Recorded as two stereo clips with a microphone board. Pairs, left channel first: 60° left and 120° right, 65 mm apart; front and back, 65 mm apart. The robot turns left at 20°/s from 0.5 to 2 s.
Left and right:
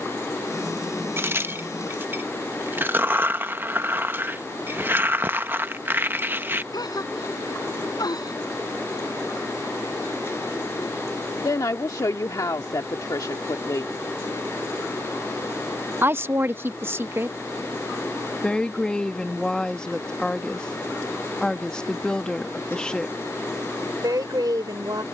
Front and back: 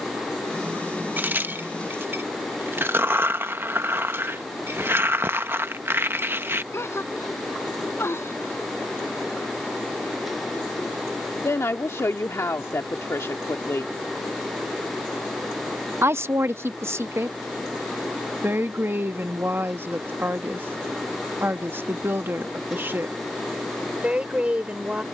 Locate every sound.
1.2 s a crack: 135° right; by 6.6 s 155° right
6.7 s a gasp: 50° left
11.4 s a woman speaking: 40° left
16.0 s a woman speaking: 155° right
18.4 s a woman speaking: 135° left
24.0 s a woman speaking: 110° right